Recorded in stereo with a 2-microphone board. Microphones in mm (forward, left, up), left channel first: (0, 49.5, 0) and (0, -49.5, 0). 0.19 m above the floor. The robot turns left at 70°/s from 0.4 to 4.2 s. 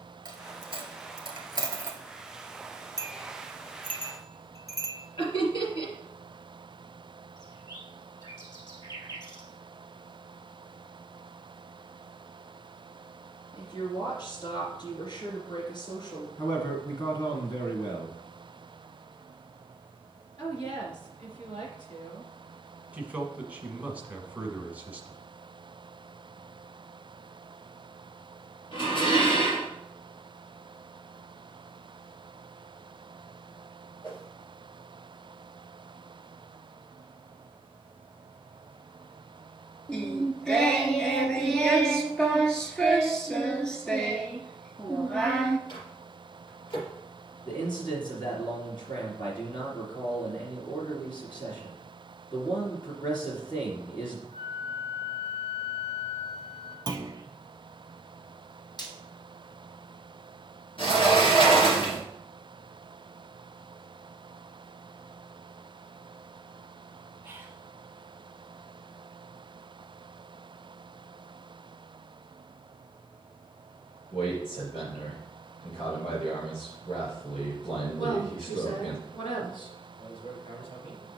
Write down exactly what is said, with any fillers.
If your watch stopped, you were sure to break a social. However, we got on very well. Oh yes, if you like to. She felt that she must have further assistance. The incidents of that long tramp I do not recall in any orderly succession. The one progressive thing is... Wait, said Ventnor, and caught him by the arms wrathfully, blindly, well, he spoke in. What else?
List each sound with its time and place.
0.2 s a dropped coin: 45° right (ahead or behind), 1.0 m; by 2.0 s 20° right (ahead or behind), 1.0 m
3.0 s a bell: 45° right (ahead or behind), 0.5 m; by 5.0 s 35° left (ahead or behind), 0.5 m
5.2 s laughter: 65° left (ahead or behind), 3.5 m
7.4 s a bird: 45° left (ahead or behind), 2.5 m
13.5 s a woman speaking: 55° left (ahead or behind), 2.5 m
16.4 s a man speaking: 50° left (ahead or behind), 1.8 m
20.4 s a woman speaking: 50° left (ahead or behind), 3 m
22.9 s a man speaking: 15° right (ahead or behind), 1.3 m
28.7 s dishes clattering: 60° left (ahead or behind), 2.5 m
34.0 s a whoosh: 50° left (ahead or behind), 3 m
39.9 s singing: 5° left (ahead or behind), 0.9 m
45.7 s a microwave: 55° left (ahead or behind), 4 m
47.5 s a man speaking: 50° left (ahead or behind), 3 m
54.3 s a flute: 65° left (ahead or behind), 3.5 m
56.9 s a clunk: 40° right (ahead or behind), 0.9 m
58.8 s frying: 50° left (ahead or behind), 1.7 m
60.8 s a sliding door: 65° left (ahead or behind), 2.5 m
67.2 s whispering: 25° right (ahead or behind), 1.2 m
74.1 s a man speaking: 65° left (ahead or behind), 3.5 m
78.0 s a woman speaking: 55° left (ahead or behind), 2.5 m
79.9 s a man speaking: 65° left (ahead or behind), 3.5 m